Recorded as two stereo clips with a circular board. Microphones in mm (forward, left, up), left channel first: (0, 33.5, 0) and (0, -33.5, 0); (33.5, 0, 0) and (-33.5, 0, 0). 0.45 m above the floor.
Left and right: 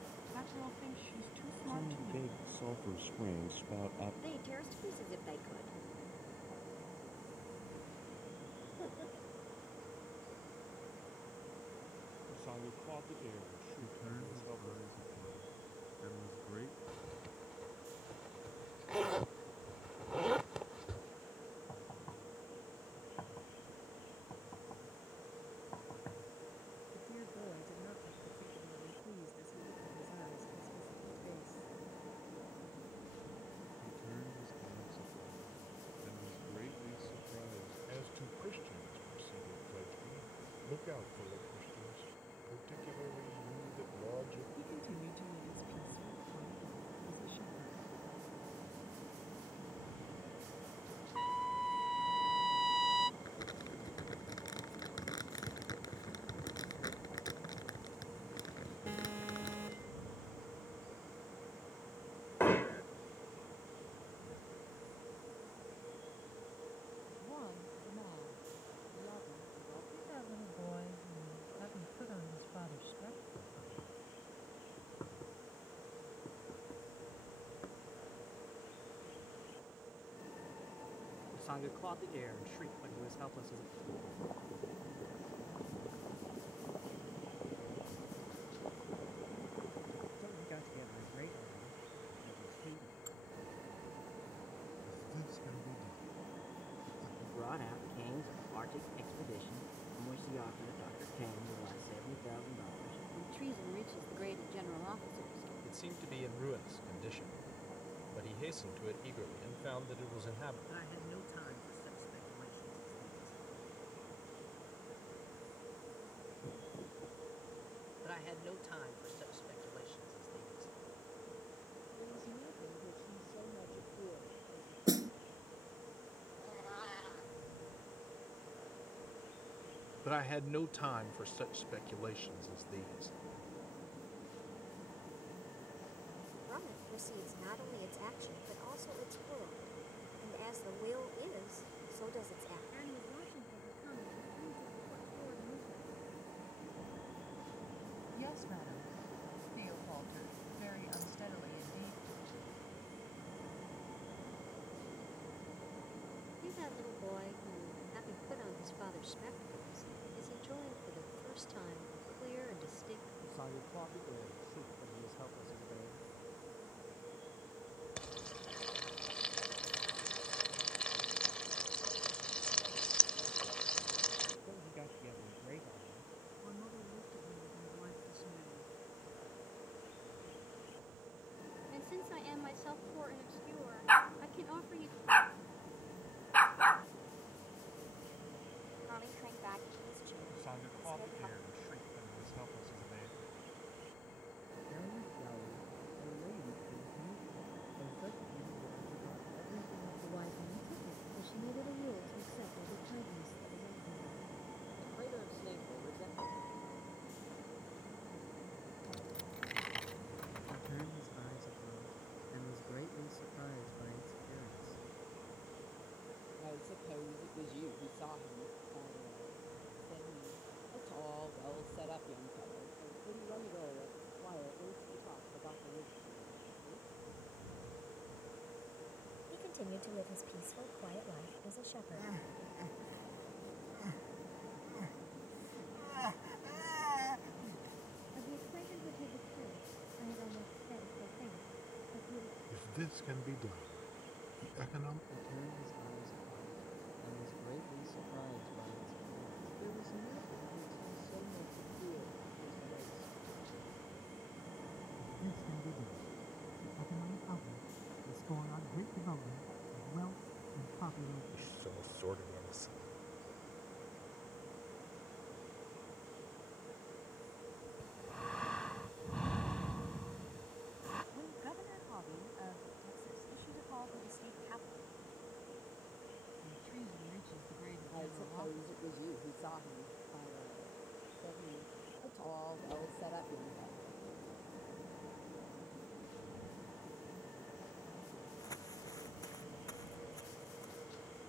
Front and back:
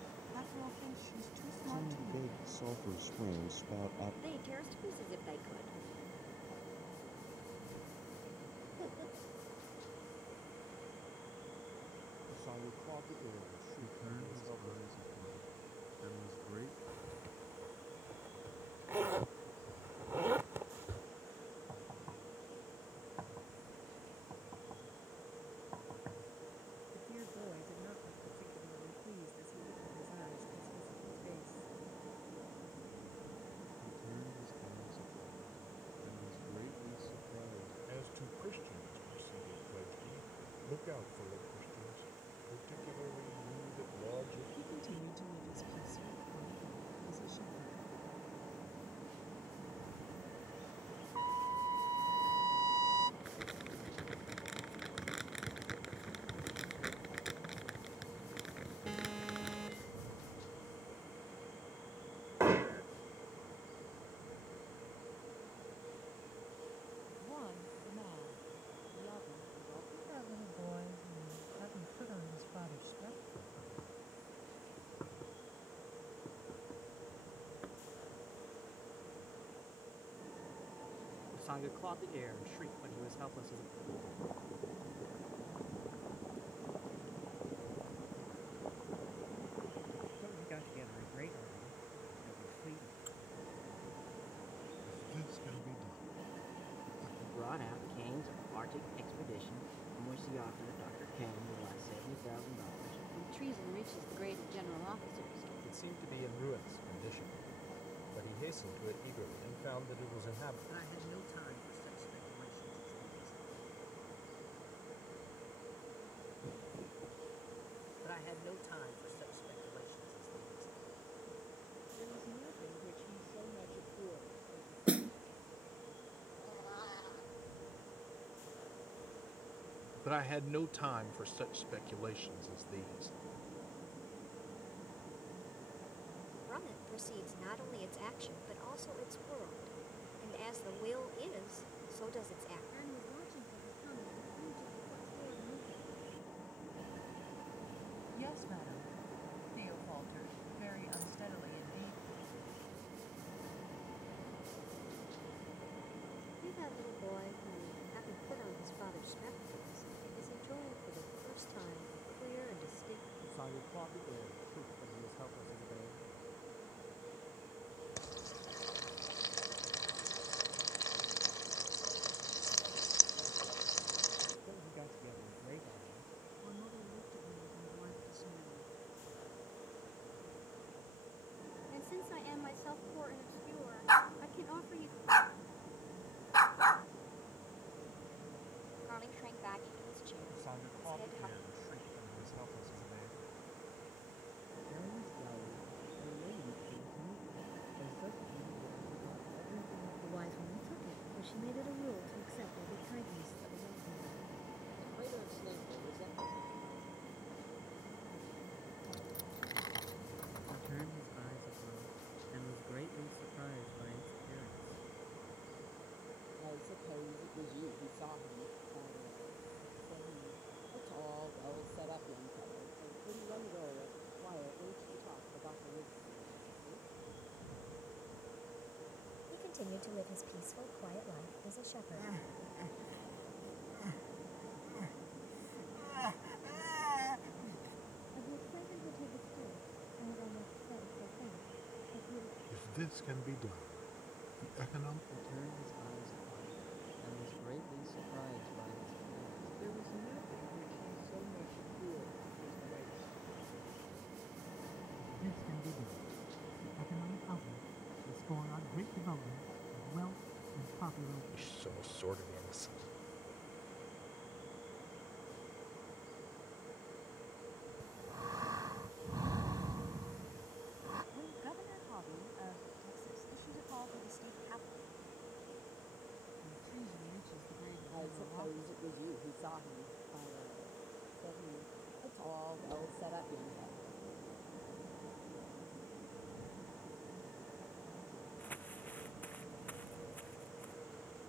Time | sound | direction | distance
0.3 | a woman speaking | 155° right | ?
1.7 | a man speaking | 150° right | ?
4.2 | a woman speaking | 135° left | ?
8.6 | laughter | 155° left | ?
12.3 | a man speaking | 165° right | ?
13.8 | a man speaking | 145° left | ?
16.9 | a zipper | 160° right | ?
21.7 | knocking | 135° left | ?
26.9 | a woman speaking | 130° left | ?
33.8 | a man speaking | 175° left | ?
37.9 | a man speaking | 145° right | ?
44.6 | a woman speaking | 25° left | ?
51.1 | a trumpet | 175° right | ?
53.2 | crumpling | 95° left | ?
58.9 | an alarm | 105° right | ?
62.4 | hammering | 140° left | ?
67.1 | a woman speaking | 65° left | ?
69.9 | a woman speaking | 145° left | ?
73.3 | knocking | 55° left | ?
77.6 | a thud | 110° left | ?
81.3 | a man speaking | 140° left | ?
83.7 | boiling | 55° left | ?
90.2 | a man speaking | 60° left | ?
93.1 | dishes clattering | 125° right | ?
94.9 | a man speaking | 100° left | ?
97.2 | a man speaking | 55° left | ?
103.1 | a woman speaking | 120° right | ?
105.6 | a man speaking | 10° right | ?
110.7 | a man speaking | 40° left | ?
116.4 | crumpling | 135° left | ?
118.0 | a man speaking | 20° right | ?
122.0 | a woman speaking | 75° left | ?
124.9 | a snare drum | 110° right | ?
126.4 | a cat meowing | 15° left | ?
130.1 | a man speaking | 135° left | ?
136.5 | a woman speaking | 75° right | ?
142.7 | a woman speaking | 30° left | ?
148.1 | a woman speaking | 50° left | ?
150.9 | a dropped coin | 125° left | ?
156.4 | a woman speaking | 10° right | ?
163.2 | a man speaking | 55° left | ?
168.0 | frying | 15° left | ?
174.5 | a man speaking | 150° right | ?
176.4 | a woman speaking | 160° right | ?
181.7 | a woman speaking | 30° right | ?
183.9 | a dog barking | 25° left | ?
188.8 | a woman speaking | 60° right | ?
190.3 | a man speaking | 165° right | ?
194.7 | a man speaking | 155° left | ?
200.0 | a woman speaking | 85° left | ?
204.8 | a man speaking | 160° left | ?
206.2 | a piano | 145° left | ?
208.8 | a dropped coin | 15° left | ?
210.5 | a man speaking | 120° left | ?
216.4 | a woman speaking | 170° left | ?
222.8 | a man speaking | 140° left | ?
229.3 | a woman speaking | 40° left | ?
231.9 | crying | 130° right | ?
238.2 | a woman speaking | 15° left | ?
242.5 | a man speaking | 45° right | ?
245.1 | a man speaking | 80° left | ?
249.6 | a woman speaking | 115° left | ?
255.0 | a man speaking | 75° left | ?
261.3 | a man speaking | 90° right | ?
267.8 | breathing | 165° left | ?
271.1 | a woman speaking | 140° right | ?
276.4 | a woman speaking | 20° left | ?
277.9 | a woman speaking | 130° left | ?
282.7 | a whoosh | 175° right | ?
288.4 | crumpling | 65° left | ?